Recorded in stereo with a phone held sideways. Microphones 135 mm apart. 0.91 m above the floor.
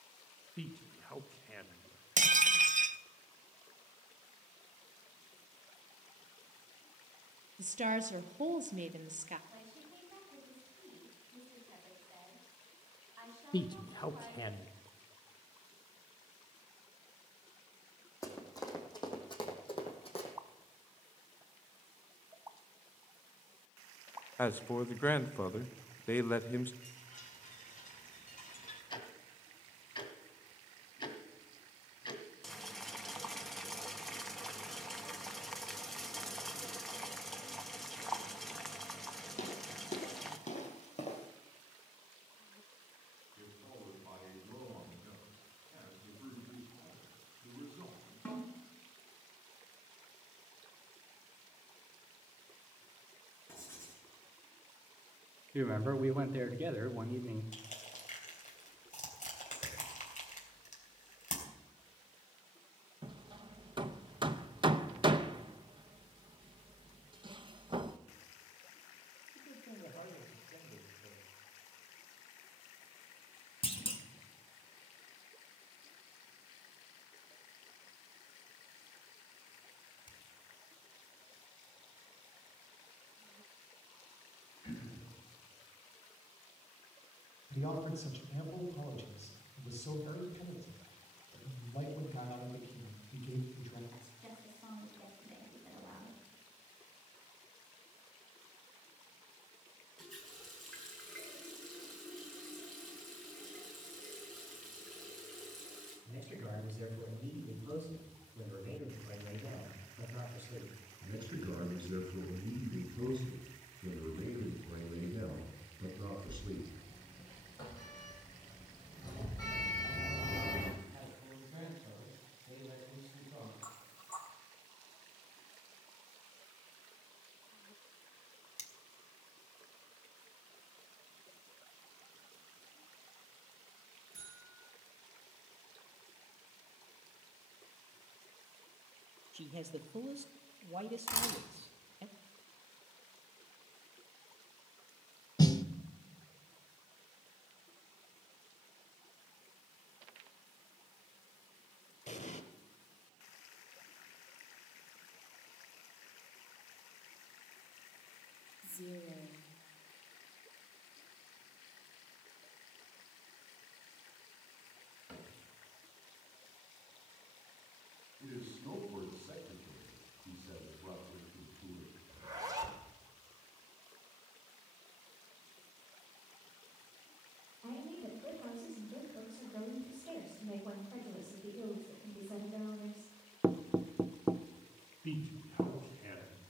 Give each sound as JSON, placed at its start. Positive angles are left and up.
{"t": 0.6, "sound": "a man speaking", "side_deg": 5, "distance_m": 1.0}
{"t": 2.2, "sound": "dishes clattering", "side_deg": -75, "distance_m": 0.5}
{"t": 7.6, "sound": "a woman speaking", "side_deg": -75, "distance_m": 1.0}
{"t": 9.5, "sound": "a woman speaking", "side_deg": -20, "distance_m": 6.5}
{"t": 13.5, "sound": "a man speaking", "side_deg": 35, "distance_m": 0.7}
{"t": 18.2, "sound": "running footsteps", "side_deg": 25, "distance_m": 3.0}
{"t": 20.4, "sound": "a pop", "side_deg": -25, "distance_m": 0.9}
{"t": 24.4, "sound": "a man speaking", "side_deg": 15, "distance_m": 0.7}
{"t": 26.8, "sound": "a chime", "side_deg": 85, "distance_m": 4.5}
{"t": 28.9, "sound": "ticking", "side_deg": 35, "distance_m": 1.8}
{"t": 32.4, "sound": "boiling", "side_deg": 0, "distance_m": 1.4}
{"t": 39.4, "sound": "footsteps", "side_deg": 65, "distance_m": 2.5}
{"t": 43.4, "sound": "a man speaking", "side_deg": -15, "distance_m": 8.5}
{"t": 48.2, "sound": "a snare drum", "side_deg": 5, "distance_m": 8.0}
{"t": 53.5, "sound": "writing", "side_deg": 20, "distance_m": 6.5}
{"t": 55.5, "sound": "a man speaking", "side_deg": -15, "distance_m": 1.5}
{"t": 57.5, "sound": "crushing", "side_deg": 70, "distance_m": 3.0}
{"t": 63.0, "sound": "hammering", "side_deg": -40, "distance_m": 0.7}
{"t": 69.3, "sound": "a man speaking", "side_deg": 70, "distance_m": 2.5}
{"t": 73.6, "sound": "a clunk", "side_deg": 45, "distance_m": 1.5}
{"t": 80.1, "sound": "a finger snap", "side_deg": 35, "distance_m": 4.5}
{"t": 84.6, "sound": "throat clearing", "side_deg": 40, "distance_m": 4.5}
{"t": 87.5, "sound": "a man speaking", "side_deg": 60, "distance_m": 5.0}
{"t": 93.9, "sound": "a woman speaking", "side_deg": -10, "distance_m": 7.0}
{"t": 100.0, "sound": "a running tap", "side_deg": 0, "distance_m": 7.5}
{"t": 106.0, "sound": "a man speaking", "side_deg": -15, "distance_m": 8.0}
{"t": 111.0, "sound": "a man speaking", "side_deg": -35, "distance_m": 8.5}
{"t": 116.3, "sound": "a sliding door", "side_deg": 25, "distance_m": 6.5}
{"t": 120.9, "sound": "a man speaking", "side_deg": -30, "distance_m": 6.0}
{"t": 123.6, "sound": "knocking", "side_deg": 40, "distance_m": 3.5}
{"t": 128.6, "sound": "cutlery clinking", "side_deg": 60, "distance_m": 1.6}
{"t": 134.1, "sound": "a buzzer", "side_deg": 0, "distance_m": 9.0}
{"t": 139.3, "sound": "a man speaking", "side_deg": -55, "distance_m": 1.1}
{"t": 141.1, "sound": "a camera shutter", "side_deg": 25, "distance_m": 3.0}
{"t": 145.4, "sound": "a snare drum", "side_deg": 30, "distance_m": 0.6}
{"t": 152.1, "sound": "an explosion", "side_deg": 65, "distance_m": 1.2}
{"t": 158.6, "sound": "a woman speaking", "side_deg": 45, "distance_m": 1.6}
{"t": 165.1, "sound": "a cupboard door", "side_deg": -10, "distance_m": 5.5}
{"t": 168.2, "sound": "a man speaking", "side_deg": -15, "distance_m": 6.5}
{"t": 172.1, "sound": "a zipper", "side_deg": -30, "distance_m": 2.0}
{"t": 177.6, "sound": "a woman speaking", "side_deg": -5, "distance_m": 5.0}
{"t": 183.4, "sound": "knocking", "side_deg": -10, "distance_m": 0.6}
{"t": 185.0, "sound": "a man speaking", "side_deg": 80, "distance_m": 6.0}